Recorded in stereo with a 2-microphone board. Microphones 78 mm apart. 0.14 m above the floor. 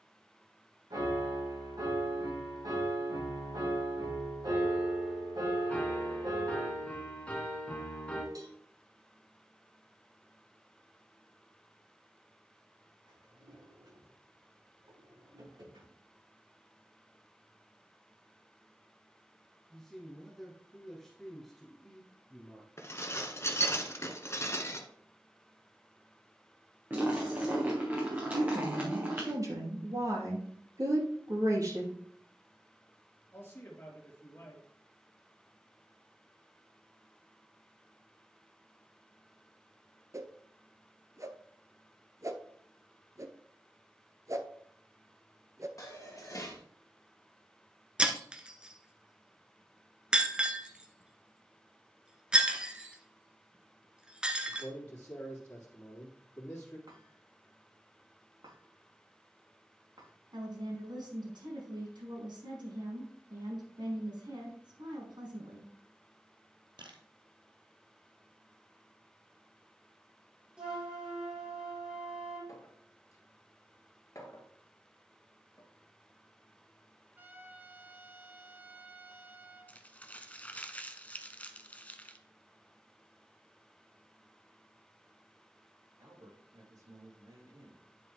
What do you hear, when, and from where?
0.9 s a piano: 55° right (ahead or behind), 5.5 m
5.7 s a piano: 15° left (ahead or behind), 1.4 m
8.3 s a cowbell: 45° right (ahead or behind), 1.5 m
13.1 s a drawer: 75° right (ahead or behind), 5 m
19.7 s a man speaking: 5° left (ahead or behind), 2.0 m
22.8 s dishes clattering: 35° left (ahead or behind), 1.0 m
26.9 s a splash: 25° right (ahead or behind), 4 m
28.3 s a woman speaking: 45° right (ahead or behind), 3.5 m
33.3 s a man speaking: 25° left (ahead or behind), 3.5 m
40.1 s a whoosh: 40° right (ahead or behind), 0.8 m
45.8 s dishes clattering: 40° left (ahead or behind), 2 m
48.0 s breaking glass: 10° right (ahead or behind), 1.3 m
54.5 s a man speaking: 25° left (ahead or behind), 4 m
56.9 s a chime: 75° right (ahead or behind), 5 m
60.3 s a woman speaking: 65° right (ahead or behind), 5.5 m
66.8 s a camera shutter: 70° right (ahead or behind), 1.3 m
70.6 s a flute: 10° right (ahead or behind), 4 m
72.5 s a clink: 40° left (ahead or behind), 1.8 m
77.2 s a trumpet: 20° right (ahead or behind), 1.4 m
79.7 s crumpling: 20° left (ahead or behind), 0.8 m
86.0 s a man speaking: 50° right (ahead or behind), 4 m